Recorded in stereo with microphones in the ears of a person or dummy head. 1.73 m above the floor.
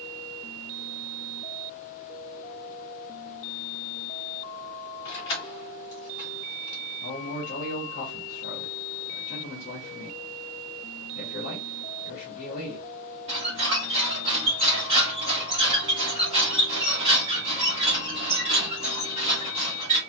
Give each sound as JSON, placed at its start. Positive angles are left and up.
{"t": 5.0, "sound": "keys jangling", "side_deg": 25, "distance_m": 1.5}
{"t": 7.0, "sound": "a man speaking", "side_deg": 45, "distance_m": 1.4}
{"t": 13.3, "sound": "a squeak", "side_deg": -30, "distance_m": 1.0}